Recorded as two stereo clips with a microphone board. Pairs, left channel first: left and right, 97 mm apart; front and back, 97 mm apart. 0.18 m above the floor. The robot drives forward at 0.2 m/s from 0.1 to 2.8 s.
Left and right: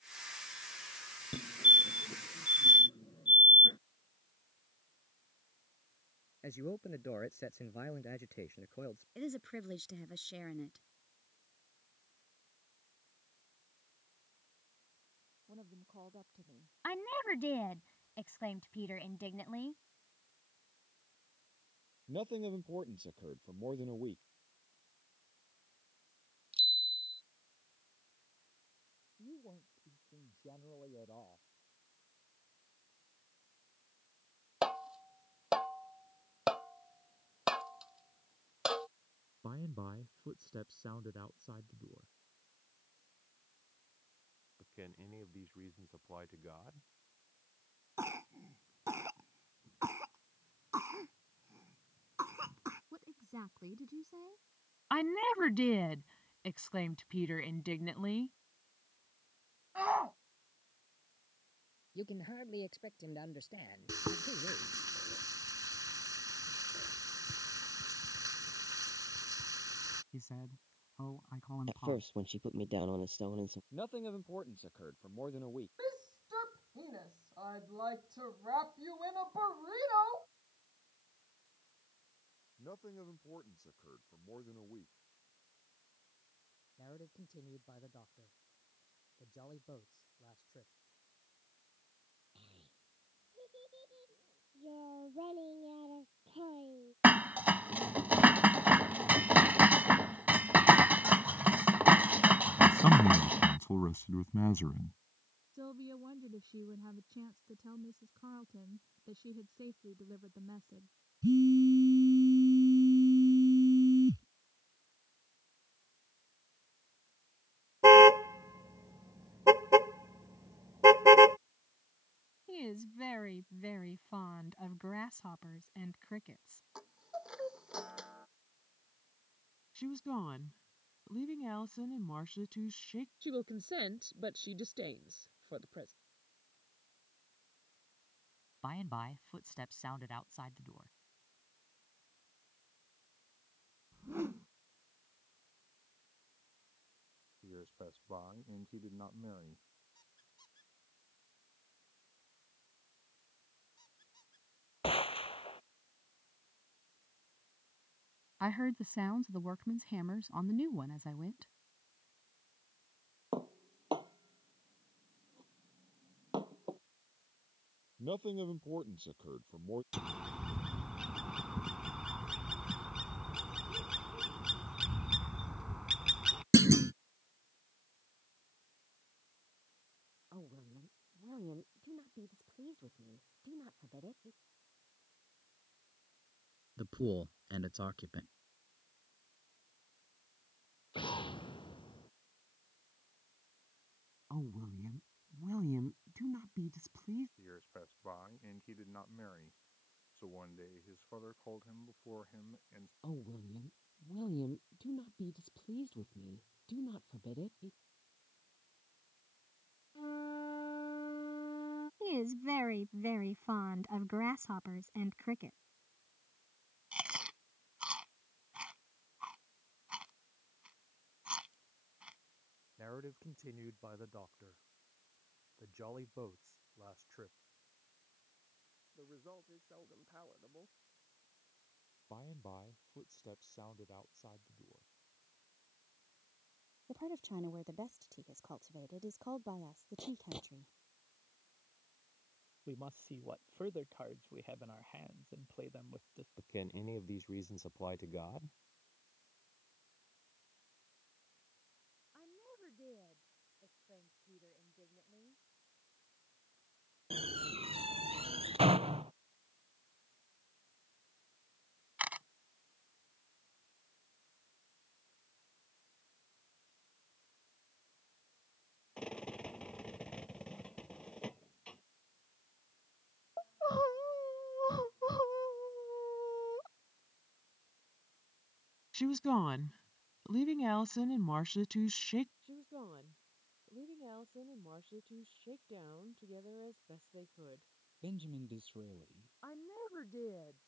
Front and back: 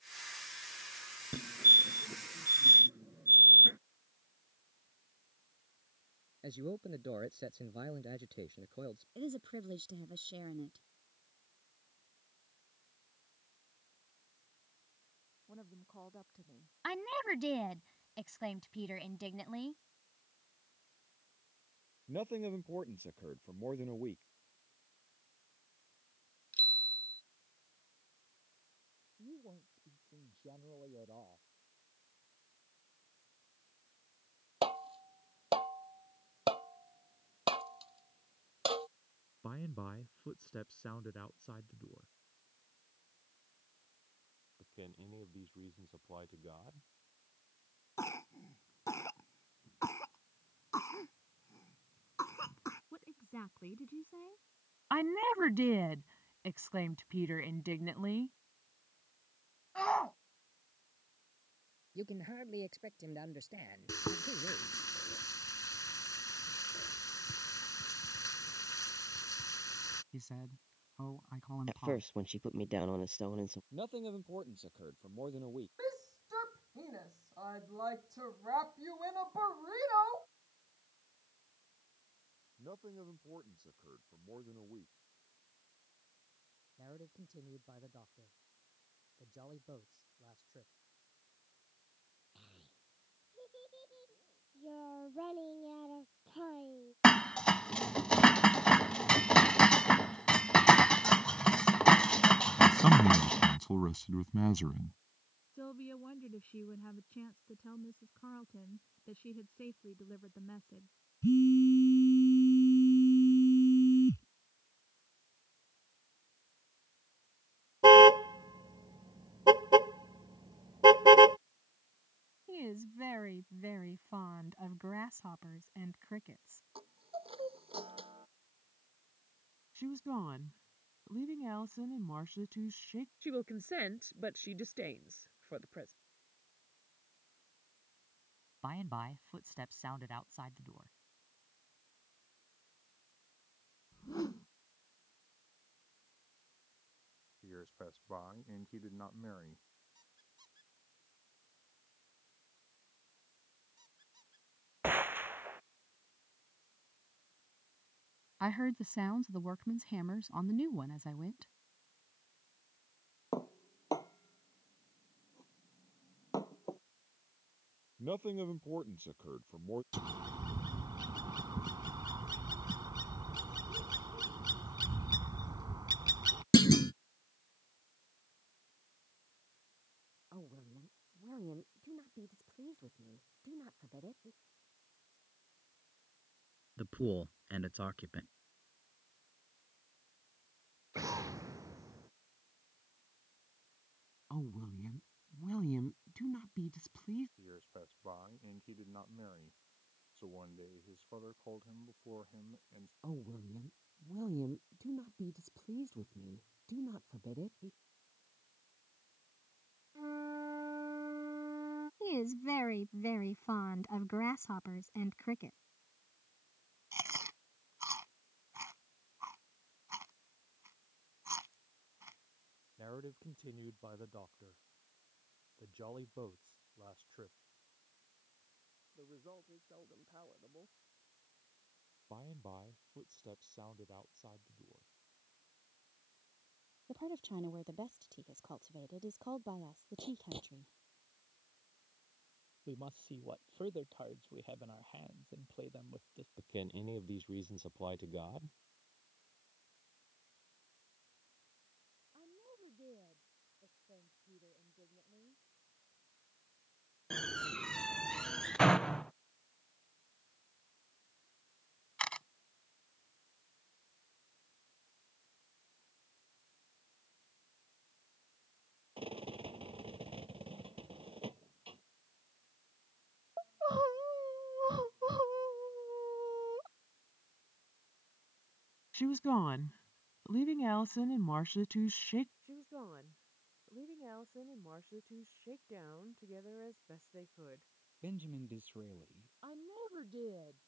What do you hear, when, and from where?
1.3 s a fire alarm: 115° left; by 3.8 s 120° left
6.4 s a man speaking: 150° left
9.2 s a woman speaking: 175° right
15.5 s a woman speaking: 80° right
16.8 s a woman speaking: 85° left
22.1 s a man speaking: 115° right
26.5 s a bicycle bell: 75° right
29.2 s a man speaking: 150° left
34.6 s tapping: 170° right
39.4 s a man speaking: 80° right
44.6 s a man speaking: 160° right
48.0 s a cough: 40° right
52.9 s a woman speaking: 60° right
54.9 s a woman speaking: 155° left
59.8 s a shout: 55° right
62.0 s a man speaking: 130° left
63.9 s frying: 45° right
70.1 s a man speaking: 90° left
71.7 s a man speaking: 105° right
73.7 s a man speaking: 165° left
75.8 s a shout: 130° right
82.6 s a man speaking: 145° left
86.8 s a man speaking: 135° left
92.3 s a child speaking: 95° right
97.0 s dishes clattering: 65° right
102.6 s a man speaking: 85° left
105.5 s a woman speaking: 70° right
111.2 s a phone buzzing: 50° right
117.8 s a car horn: 145° right
122.5 s a woman speaking: 160° left
126.8 s a chime: 170° right
129.8 s a woman speaking: 160° left
133.2 s a woman speaking: 115° right
138.6 s a man speaking: 150° left
143.9 s a whoosh: 30° right
147.4 s a man speaking: 90° right
149.9 s a squeak: 135° left
154.8 s a gunshot: 110° left
158.4 s a woman speaking: 130° right
163.3 s dishes clattering: 50° right
168.0 s a man speaking: 115° right
169.9 s a bird: 170° right
176.5 s a clunk: 35° right
180.3 s a woman speaking: 130° right
186.8 s a man speaking: 115° right
190.9 s an explosion: 125° left
194.3 s a woman speaking: 70° right
197.4 s a man speaking: 160° left
203.0 s a woman speaking: 125° left
209.9 s a flute: 130° left
212.0 s a woman speaking: 40° right
216.9 s chewing: 155° right
222.8 s a man speaking: 150° right
228.9 s a woman speaking: 155° right
232.1 s a man speaking: 140° left
236.9 s a woman speaking: 140° right
240.0 s writing: 170° right
242.7 s a man speaking: 155° right
246.4 s a man speaking: 145° left
252.1 s a woman speaking: straight behind
257.1 s a door slam: 85° right
262.0 s a camera shutter: 55° right
269.0 s a rattle: 170° left
273.4 s crying: 140° left
278.9 s a woman speaking: 15° left
282.4 s a woman speaking: 120° right
288.0 s a man speaking: 110° right
289.4 s a woman speaking: 150° left